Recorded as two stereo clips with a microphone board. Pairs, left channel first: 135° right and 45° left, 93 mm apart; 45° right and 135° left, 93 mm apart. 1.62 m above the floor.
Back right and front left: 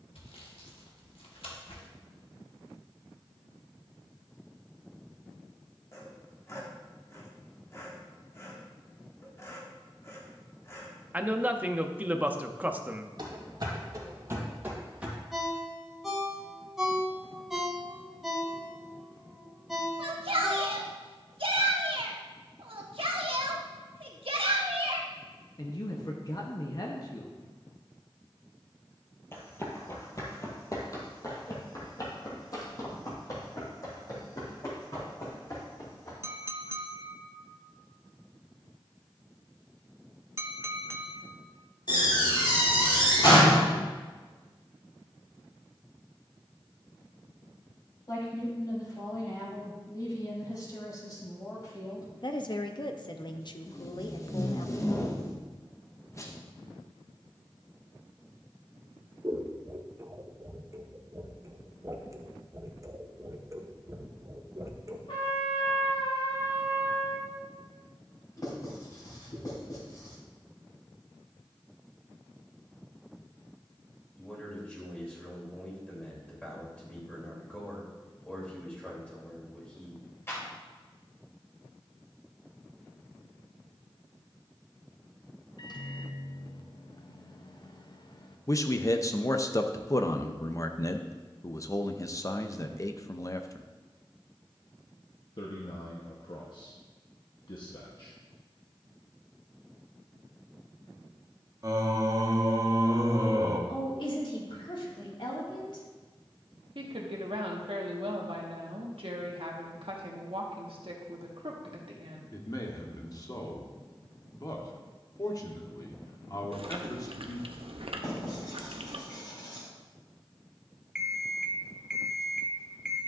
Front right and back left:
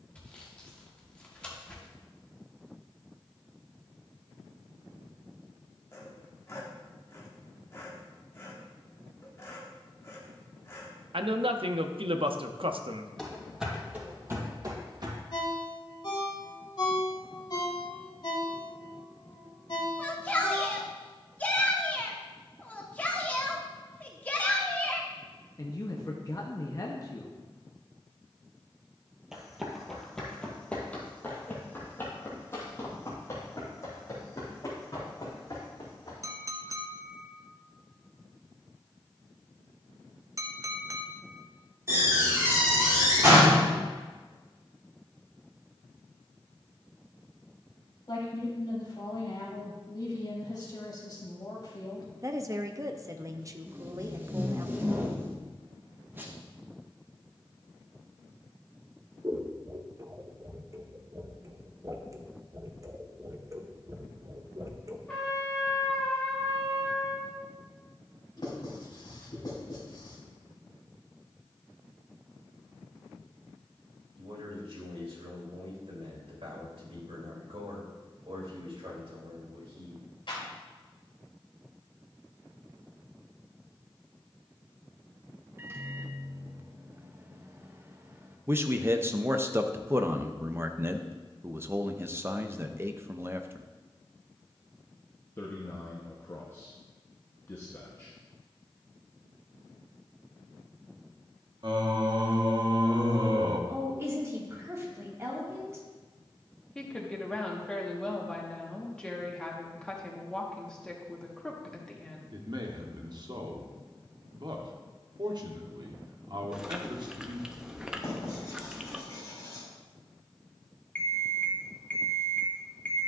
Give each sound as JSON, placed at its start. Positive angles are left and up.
{"t": 0.1, "sound": "sawing", "azimuth_deg": -120, "distance_m": 1.4}
{"t": 5.9, "sound": "sawing", "azimuth_deg": -90, "distance_m": 1.5}
{"t": 11.1, "sound": "a man speaking", "azimuth_deg": 120, "distance_m": 0.6}
{"t": 13.2, "sound": "running footsteps", "azimuth_deg": 40, "distance_m": 2.5}
{"t": 15.3, "sound": "a ringtone", "azimuth_deg": -40, "distance_m": 1.6}
{"t": 20.0, "sound": "a shout", "azimuth_deg": 30, "distance_m": 1.3}
{"t": 25.6, "sound": "a man speaking", "azimuth_deg": -90, "distance_m": 0.9}
{"t": 29.3, "sound": "running footsteps", "azimuth_deg": -145, "distance_m": 1.8}
{"t": 36.2, "sound": "a clink", "azimuth_deg": 95, "distance_m": 0.7}
{"t": 41.9, "sound": "a door slam", "azimuth_deg": -165, "distance_m": 3.0}
{"t": 48.1, "sound": "a woman speaking", "azimuth_deg": -85, "distance_m": 3.5}
{"t": 52.2, "sound": "a woman speaking", "azimuth_deg": -170, "distance_m": 0.7}
{"t": 53.7, "sound": "tape being pulled", "azimuth_deg": -165, "distance_m": 1.0}
{"t": 59.2, "sound": "scissors", "azimuth_deg": 95, "distance_m": 0.7}
{"t": 65.1, "sound": "a trumpet", "azimuth_deg": -120, "distance_m": 3.5}
{"t": 68.4, "sound": "writing", "azimuth_deg": -85, "distance_m": 3.5}
{"t": 74.2, "sound": "a man speaking", "azimuth_deg": 145, "distance_m": 3.0}
{"t": 80.3, "sound": "a clap", "azimuth_deg": -70, "distance_m": 3.0}
{"t": 85.6, "sound": "a microwave", "azimuth_deg": -165, "distance_m": 0.7}
{"t": 88.5, "sound": "a man speaking", "azimuth_deg": -170, "distance_m": 0.6}
{"t": 95.4, "sound": "a man speaking", "azimuth_deg": -105, "distance_m": 1.0}
{"t": 101.6, "sound": "singing", "azimuth_deg": 100, "distance_m": 0.8}
{"t": 103.7, "sound": "a woman speaking", "azimuth_deg": -165, "distance_m": 2.0}
{"t": 106.8, "sound": "a woman speaking", "azimuth_deg": 35, "distance_m": 1.3}
{"t": 112.3, "sound": "a man speaking", "azimuth_deg": 175, "distance_m": 1.1}
{"t": 116.5, "sound": "chewing", "azimuth_deg": 55, "distance_m": 0.6}
{"t": 118.0, "sound": "writing", "azimuth_deg": -95, "distance_m": 4.0}
{"t": 121.0, "sound": "an alarm clock", "azimuth_deg": -25, "distance_m": 0.9}